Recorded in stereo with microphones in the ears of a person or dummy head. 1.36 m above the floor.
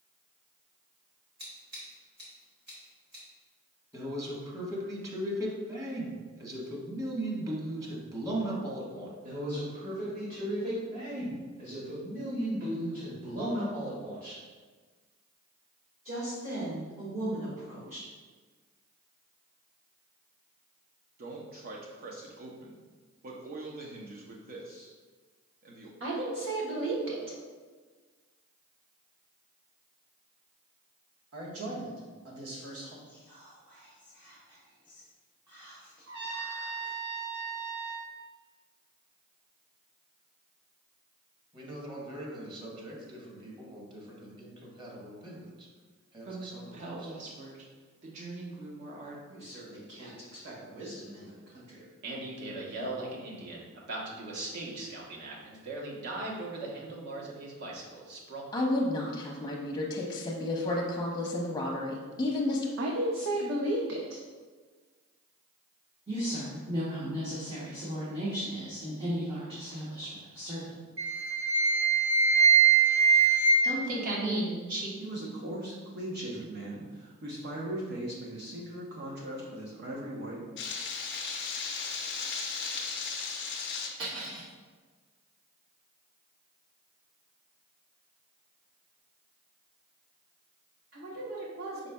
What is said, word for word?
That was a perfectly terrific bang, as if a million balloons had blown up all at once. That was a perfectly terrific bang, as if a million balloons had blown up all at once. Just then, a woman approached. Don't try to press it open, but oil the hinges with this. And the... I didn't say I believed it. Our enjoyment of this first home. It always happens after dark. We know that on very many subjects, different people hold different and incompatible opinions. From the compelled westward, the journey grew more ardent. We certainly can't expect wisdom in the country. Andy gave a yell like an Indian, about to do a stage scalping act, and fairly dived over the handlebars of his bicycle, sprawling. I would not have my reader take Sepia for an accomplice in the robbery. Even Mister I didn't say I believed it. You, sir, know how necessary subordination is in any large establishment of service. Don't think I mean cheap. He was a coarse, clean-shaven man whose fiery face made a singular contrast with his ivory white.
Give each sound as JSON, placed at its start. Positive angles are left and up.
{"t": 1.4, "sound": "scissors", "side_deg": -65, "distance_m": 1.4}
{"t": 3.9, "sound": "a man speaking", "side_deg": -20, "distance_m": 1.3}
{"t": 9.2, "sound": "a man speaking", "side_deg": -45, "distance_m": 1.3}
{"t": 16.1, "sound": "a woman speaking", "side_deg": -55, "distance_m": 1.9}
{"t": 21.2, "sound": "a man speaking", "side_deg": -50, "distance_m": 0.7}
{"t": 26.0, "sound": "a woman speaking", "side_deg": -70, "distance_m": 1.2}
{"t": 31.3, "sound": "a man speaking", "side_deg": -80, "distance_m": 1.1}
{"t": 33.0, "sound": "whispering", "side_deg": -25, "distance_m": 1.2}
{"t": 36.1, "sound": "a trumpet", "side_deg": -65, "distance_m": 0.9}
{"t": 41.5, "sound": "a man speaking", "side_deg": -30, "distance_m": 1.3}
{"t": 46.2, "sound": "a woman speaking", "side_deg": -45, "distance_m": 0.7}
{"t": 49.3, "sound": "a man speaking", "side_deg": -60, "distance_m": 1.5}
{"t": 52.0, "sound": "a man speaking", "side_deg": -65, "distance_m": 1.1}
{"t": 58.5, "sound": "a woman speaking", "side_deg": 20, "distance_m": 0.7}
{"t": 62.8, "sound": "a woman speaking", "side_deg": -75, "distance_m": 0.6}
{"t": 66.1, "sound": "a woman speaking", "side_deg": -30, "distance_m": 0.9}
{"t": 71.0, "sound": "a flute", "side_deg": -85, "distance_m": 1.5}
{"t": 73.6, "sound": "a woman speaking", "side_deg": -55, "distance_m": 1.4}
{"t": 75.0, "sound": "a man speaking", "side_deg": -60, "distance_m": 0.9}
{"t": 80.6, "sound": "frying", "side_deg": 55, "distance_m": 0.6}
{"t": 84.0, "sound": "cutlery clinking", "side_deg": -75, "distance_m": 1.5}
{"t": 90.9, "sound": "a woman speaking", "side_deg": -55, "distance_m": 1.1}